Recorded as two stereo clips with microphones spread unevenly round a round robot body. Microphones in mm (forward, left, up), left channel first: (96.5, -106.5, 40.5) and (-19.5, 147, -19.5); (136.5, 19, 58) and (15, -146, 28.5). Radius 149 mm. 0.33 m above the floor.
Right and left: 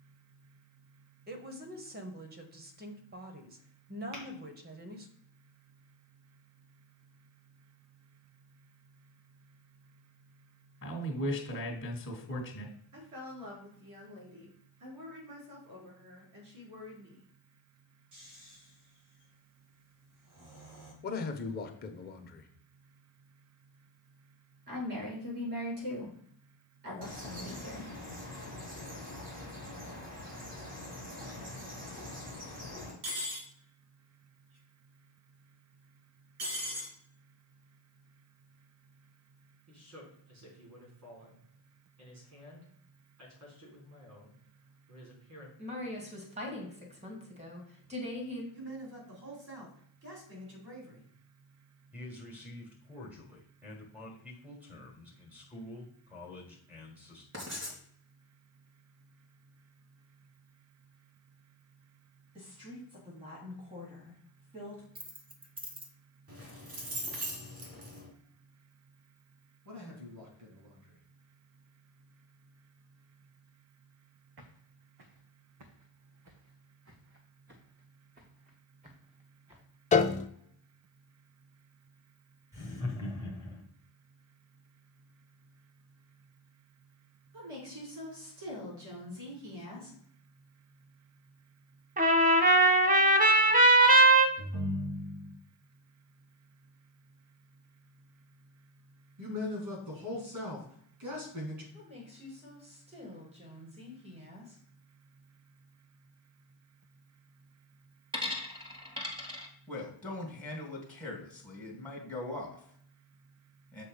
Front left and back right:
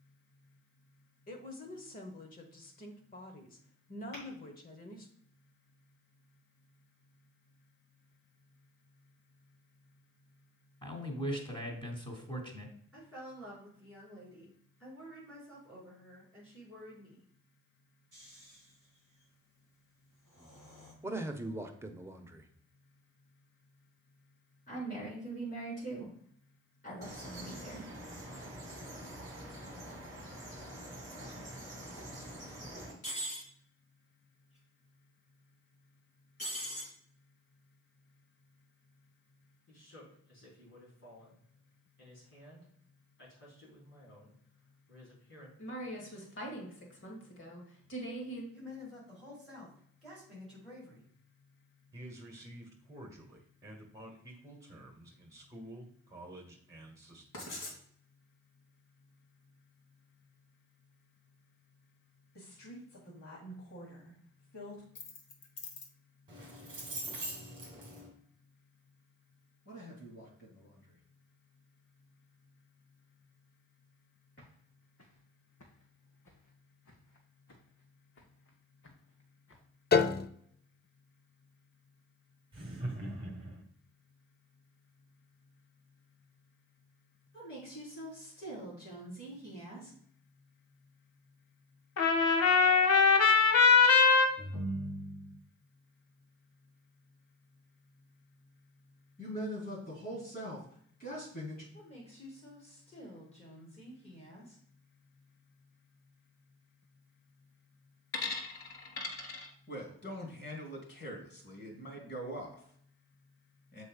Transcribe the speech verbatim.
It was an assemblage of distinct bodies, none of which had any... I only wish that I had been so fortunate. I fell in love with the young lady. I worried myself over her, and she worried me. What have you locked in the laundry? I'm married. You'll be married too. I love somebody here. He shook as if he would have fallen. In his hand, I touched it with my own, for his appearance... Marius was fighting six months ago. Today he... You men have left the whole South, gasping at your bravery. He is received cordially and upon equal terms in school, college, and society. The streets of the Latin Quarter filled... What have you locked in the laundry? What makes you so still, Jonesy? He asked. You men have left the whole South, gasping at... What makes you so still, Jonesy? He asked. Well, don't handle it carelessly. It might go off.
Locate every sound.
1.3 s a woman speaking: 95° left, 1.1 m
4.1 s tapping: 105° left, 3 m
10.8 s a man speaking: 15° right, 1.9 m
12.9 s a woman speaking: 145° left, 4.5 m
18.1 s snoring: 160° left, 5 m
21.0 s a man speaking: 100° right, 0.9 m
24.7 s a woman speaking: 120° left, 5 m
27.0 s a bird: 165° left, 1.6 m
33.0 s cutlery clinking: 120° left, 2 m
39.7 s a man speaking: 95° left, 4 m
45.6 s a woman speaking: 65° left, 2 m
48.5 s a man speaking: 150° left, 3 m
51.9 s a man speaking: straight behind, 1.6 m
57.3 s writing: 70° left, 3 m
62.4 s a woman speaking: 50° left, 1.9 m
65.0 s keys jangling: 60° left, 1.1 m
66.3 s keys jangling: 170° left, 1.5 m
69.7 s a man speaking: 100° left, 2.5 m
74.4 s footsteps: 110° left, 1.7 m; by 79.6 s 40° left, 3 m
79.9 s a piano: 5° left, 0.6 m
82.5 s laughter: straight behind, 1.7 m
87.3 s a woman speaking: 110° left, 4 m
92.0 s a trumpet: 55° left, 0.9 m
94.4 s a ringtone: 130° left, 2.5 m
99.2 s a man speaking: 110° left, 3 m
101.7 s a woman speaking: 105° left, 1.6 m
108.1 s a dropped coin: 40° left, 1.5 m
109.7 s a man speaking: 30° left, 2.5 m